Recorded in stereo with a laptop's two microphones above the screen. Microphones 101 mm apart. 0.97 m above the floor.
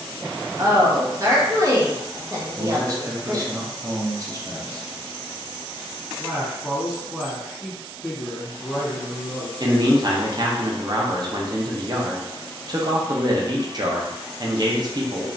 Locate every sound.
0.6 s a woman speaking: 35° right (ahead or behind), 1.1 m
2.6 s a man speaking: 35° right (ahead or behind), 0.5 m
6.2 s a man speaking: centre (ahead or behind), 1.8 m
9.6 s a man speaking: 45° right (ahead or behind), 0.6 m